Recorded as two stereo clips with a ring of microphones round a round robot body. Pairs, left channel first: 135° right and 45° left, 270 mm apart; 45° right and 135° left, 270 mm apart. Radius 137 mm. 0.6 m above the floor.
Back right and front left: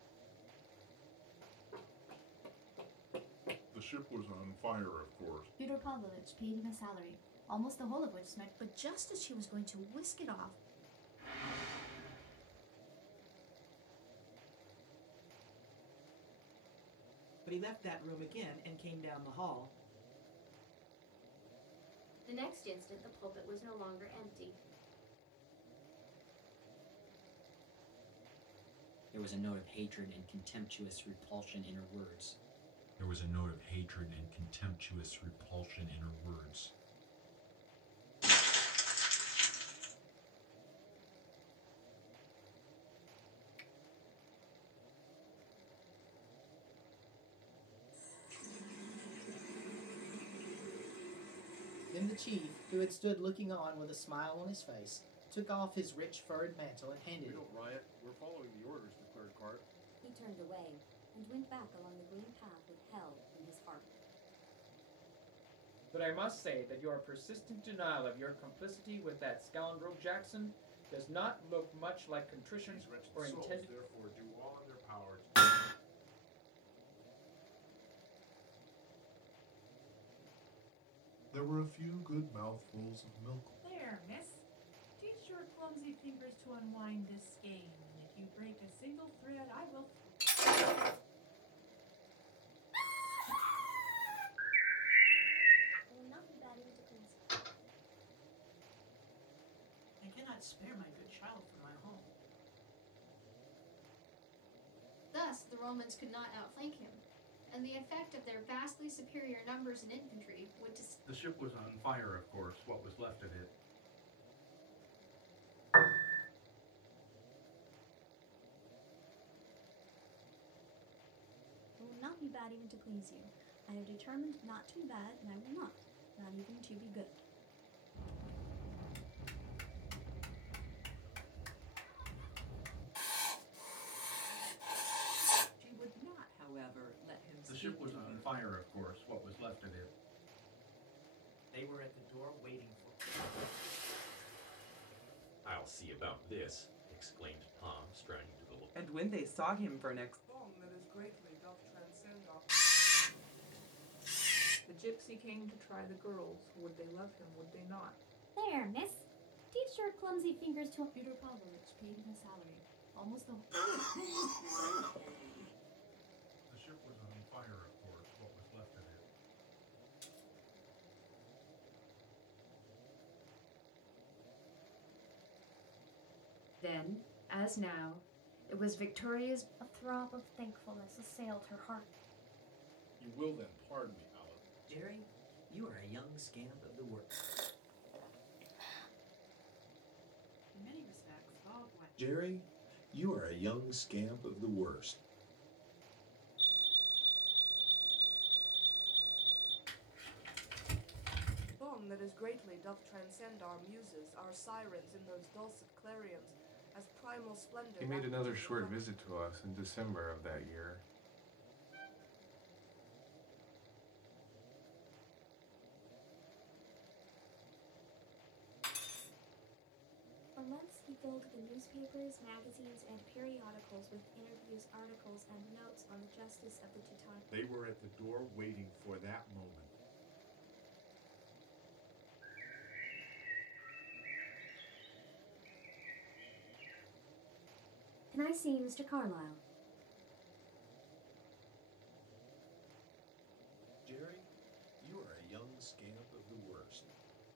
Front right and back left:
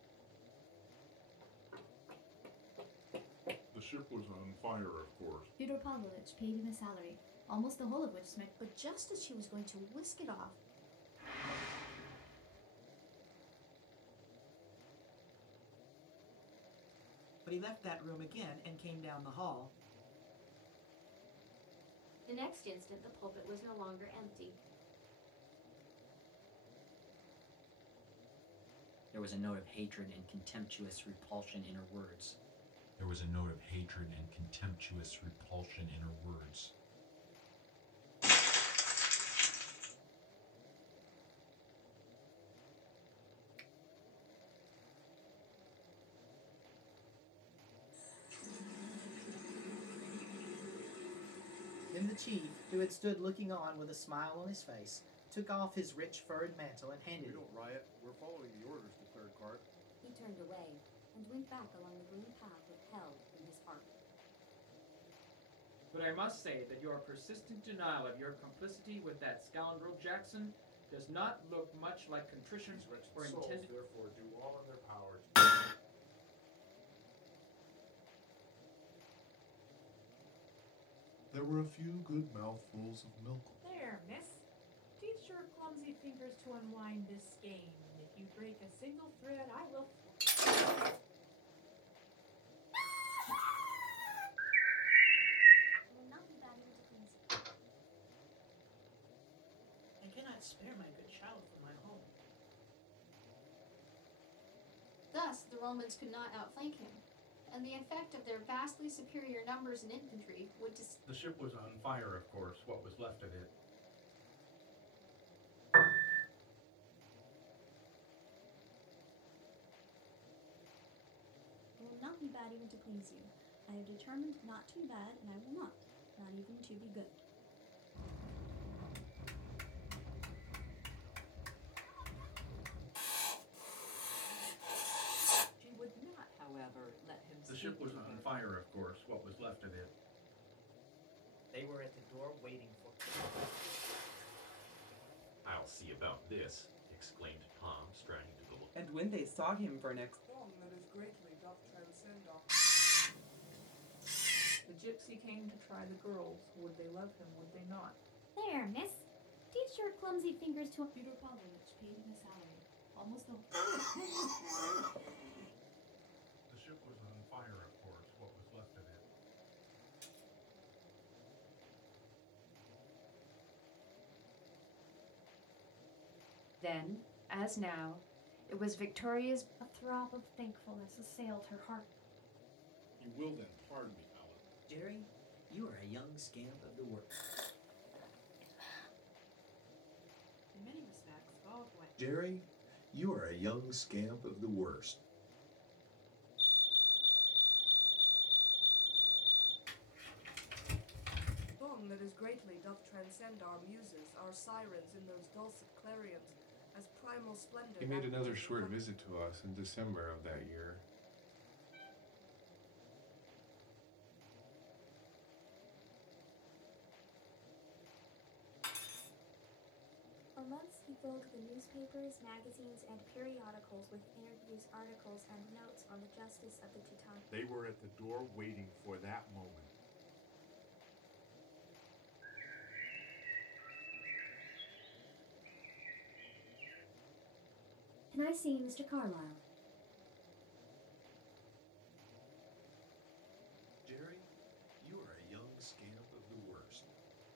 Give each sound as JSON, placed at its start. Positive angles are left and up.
{"t": 1.4, "sound": "running footsteps", "azimuth_deg": 155, "distance_m": 1.8}
{"t": 3.7, "sound": "a man speaking", "azimuth_deg": 85, "distance_m": 0.6}
{"t": 5.6, "sound": "a woman speaking", "azimuth_deg": -60, "distance_m": 1.0}
{"t": 8.6, "sound": "a woman speaking", "azimuth_deg": 65, "distance_m": 0.6}
{"t": 11.2, "sound": "a whoosh", "azimuth_deg": -170, "distance_m": 2.0}
{"t": 17.5, "sound": "a man speaking", "azimuth_deg": -80, "distance_m": 1.0}
{"t": 22.3, "sound": "a woman speaking", "azimuth_deg": 175, "distance_m": 2.0}
{"t": 29.1, "sound": "a man speaking", "azimuth_deg": -125, "distance_m": 0.8}
{"t": 33.0, "sound": "a man speaking", "azimuth_deg": -175, "distance_m": 2.5}
{"t": 38.2, "sound": "crumpling", "azimuth_deg": -125, "distance_m": 1.1}
{"t": 43.6, "sound": "a finger snap", "azimuth_deg": 170, "distance_m": 0.5}
{"t": 47.9, "sound": "a running tap", "azimuth_deg": -120, "distance_m": 1.2}
{"t": 51.9, "sound": "a man speaking", "azimuth_deg": -170, "distance_m": 0.6}
{"t": 57.2, "sound": "a man speaking", "azimuth_deg": -155, "distance_m": 0.6}
{"t": 60.0, "sound": "a woman speaking", "azimuth_deg": 10, "distance_m": 0.6}
{"t": 65.9, "sound": "a woman speaking", "azimuth_deg": 115, "distance_m": 0.7}
{"t": 72.7, "sound": "a man speaking", "azimuth_deg": -155, "distance_m": 2.0}
{"t": 75.3, "sound": "hammering", "azimuth_deg": -85, "distance_m": 0.5}
{"t": 81.3, "sound": "a man speaking", "azimuth_deg": -90, "distance_m": 0.9}
{"t": 83.6, "sound": "a woman speaking", "azimuth_deg": -140, "distance_m": 1.7}
{"t": 90.2, "sound": "breaking glass", "azimuth_deg": 180, "distance_m": 2.0}
{"t": 92.7, "sound": "laughter", "azimuth_deg": -100, "distance_m": 1.0}
{"t": 94.4, "sound": "a bird", "azimuth_deg": 130, "distance_m": 0.7}
{"t": 95.9, "sound": "a woman speaking", "azimuth_deg": 150, "distance_m": 1.6}
{"t": 97.3, "sound": "a door slam", "azimuth_deg": 175, "distance_m": 2.0}
{"t": 100.0, "sound": "a man speaking", "azimuth_deg": -155, "distance_m": 1.9}
{"t": 105.1, "sound": "a woman speaking", "azimuth_deg": -115, "distance_m": 1.3}
{"t": 111.0, "sound": "a man speaking", "azimuth_deg": -165, "distance_m": 2.0}
{"t": 115.7, "sound": "a piano", "azimuth_deg": -170, "distance_m": 1.1}
{"t": 121.8, "sound": "a woman speaking", "azimuth_deg": 85, "distance_m": 0.6}
{"t": 127.9, "sound": "a bell", "azimuth_deg": -170, "distance_m": 2.0}
{"t": 132.9, "sound": "writing", "azimuth_deg": -120, "distance_m": 1.0}
{"t": 135.6, "sound": "a woman speaking", "azimuth_deg": 35, "distance_m": 0.6}
{"t": 137.5, "sound": "a man speaking", "azimuth_deg": -165, "distance_m": 1.7}
{"t": 141.5, "sound": "a man speaking", "azimuth_deg": -140, "distance_m": 1.7}
{"t": 143.0, "sound": "a splash", "azimuth_deg": 170, "distance_m": 1.6}
{"t": 145.4, "sound": "a man speaking", "azimuth_deg": 160, "distance_m": 1.7}
{"t": 148.8, "sound": "a woman speaking", "azimuth_deg": 140, "distance_m": 0.5}
{"t": 150.3, "sound": "a woman speaking", "azimuth_deg": -110, "distance_m": 1.7}
{"t": 152.5, "sound": "a camera shutter", "azimuth_deg": -150, "distance_m": 0.9}
{"t": 154.7, "sound": "a woman speaking", "azimuth_deg": -155, "distance_m": 1.5}
{"t": 158.4, "sound": "a woman speaking", "azimuth_deg": 0, "distance_m": 0.7}
{"t": 160.9, "sound": "a woman speaking", "azimuth_deg": 80, "distance_m": 1.0}
{"t": 163.5, "sound": "a cough", "azimuth_deg": -165, "distance_m": 1.1}
{"t": 166.5, "sound": "a man speaking", "azimuth_deg": -175, "distance_m": 2.5}
{"t": 170.0, "sound": "a splash", "azimuth_deg": -170, "distance_m": 1.5}
{"t": 176.6, "sound": "a woman speaking", "azimuth_deg": -135, "distance_m": 0.7}
{"t": 179.6, "sound": "a woman speaking", "azimuth_deg": -65, "distance_m": 1.0}
{"t": 183.0, "sound": "a man speaking", "azimuth_deg": 100, "distance_m": 0.8}
{"t": 184.7, "sound": "a man speaking", "azimuth_deg": -35, "distance_m": 1.0}
{"t": 187.1, "sound": "a gasp", "azimuth_deg": 40, "distance_m": 0.7}
{"t": 190.5, "sound": "a woman speaking", "azimuth_deg": -115, "distance_m": 0.7}
{"t": 192.0, "sound": "a man speaking", "azimuth_deg": -165, "distance_m": 0.7}
{"t": 196.4, "sound": "a fire alarm", "azimuth_deg": -125, "distance_m": 2.0}
{"t": 199.7, "sound": "crumpling", "azimuth_deg": -170, "distance_m": 2.5}
{"t": 201.6, "sound": "a woman speaking", "azimuth_deg": -40, "distance_m": 0.6}
{"t": 207.8, "sound": "a man speaking", "azimuth_deg": 120, "distance_m": 0.6}
{"t": 211.7, "sound": "a trumpet", "azimuth_deg": -115, "distance_m": 2.0}
{"t": 218.6, "sound": "cutlery clinking", "azimuth_deg": -125, "distance_m": 1.0}
{"t": 220.4, "sound": "a woman speaking", "azimuth_deg": 25, "distance_m": 0.7}
{"t": 227.3, "sound": "a man speaking", "azimuth_deg": 30, "distance_m": 0.6}
{"t": 232.2, "sound": "a bird", "azimuth_deg": 130, "distance_m": 1.3}
{"t": 238.1, "sound": "a woman speaking", "azimuth_deg": 110, "distance_m": 0.6}
{"t": 243.9, "sound": "a man speaking", "azimuth_deg": 110, "distance_m": 0.7}